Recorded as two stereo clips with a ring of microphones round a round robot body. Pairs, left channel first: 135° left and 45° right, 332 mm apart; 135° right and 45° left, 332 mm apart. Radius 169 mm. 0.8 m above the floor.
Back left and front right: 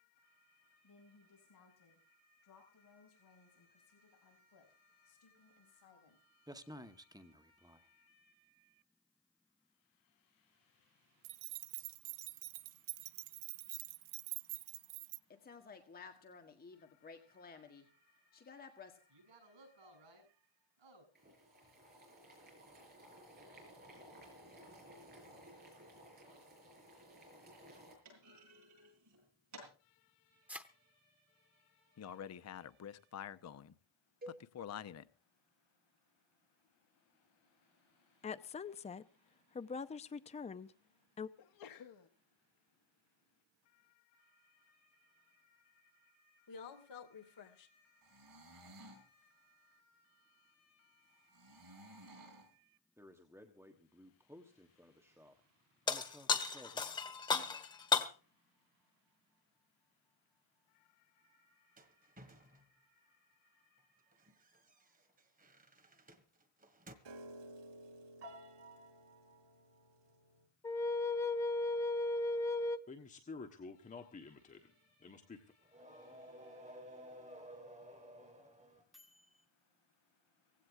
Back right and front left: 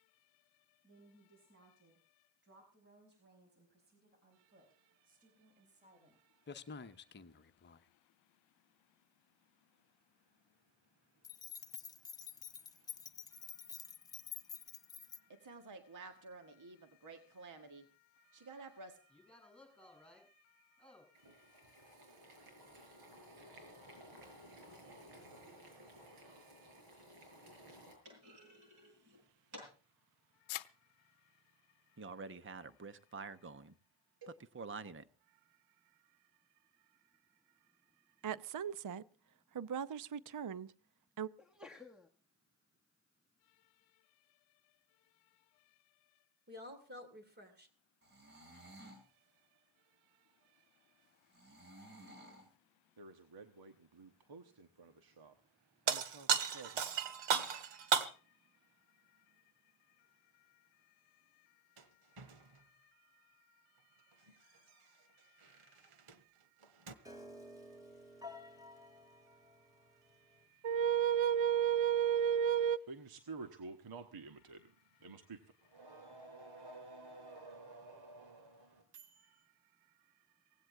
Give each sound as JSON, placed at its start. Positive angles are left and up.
{"t": 0.8, "sound": "a woman speaking", "azimuth_deg": 100, "distance_m": 6.0}
{"t": 6.5, "sound": "a man speaking", "azimuth_deg": -115, "distance_m": 1.0}
{"t": 11.2, "sound": "keys jangling", "azimuth_deg": -55, "distance_m": 0.6}
{"t": 15.3, "sound": "a woman speaking", "azimuth_deg": 75, "distance_m": 1.8}
{"t": 19.1, "sound": "a man speaking", "azimuth_deg": -50, "distance_m": 6.5}
{"t": 21.1, "sound": "boiling", "azimuth_deg": 20, "distance_m": 6.5}
{"t": 28.1, "sound": "a clunk", "azimuth_deg": -5, "distance_m": 9.5}
{"t": 30.5, "sound": "a thud", "azimuth_deg": -130, "distance_m": 0.8}
{"t": 32.0, "sound": "a man speaking", "azimuth_deg": 95, "distance_m": 0.9}
{"t": 34.2, "sound": "a cowbell", "azimuth_deg": 20, "distance_m": 4.5}
{"t": 38.2, "sound": "a woman speaking", "azimuth_deg": 65, "distance_m": 0.6}
{"t": 41.4, "sound": "a sneeze", "azimuth_deg": 130, "distance_m": 1.4}
{"t": 46.5, "sound": "a woman speaking", "azimuth_deg": 105, "distance_m": 2.5}
{"t": 48.0, "sound": "snoring", "azimuth_deg": -15, "distance_m": 5.0}
{"t": 53.0, "sound": "a man speaking", "azimuth_deg": 35, "distance_m": 1.4}
{"t": 55.9, "sound": "breaking glass", "azimuth_deg": 55, "distance_m": 1.5}
{"t": 61.8, "sound": "a rattle", "azimuth_deg": 20, "distance_m": 1.4}
{"t": 67.0, "sound": "a piano", "azimuth_deg": -35, "distance_m": 2.5}
{"t": 70.6, "sound": "a flute", "azimuth_deg": 55, "distance_m": 0.5}
{"t": 72.9, "sound": "a man speaking", "azimuth_deg": 65, "distance_m": 1.3}
{"t": 75.6, "sound": "singing", "azimuth_deg": 25, "distance_m": 3.0}
{"t": 78.9, "sound": "a microwave", "azimuth_deg": 45, "distance_m": 2.0}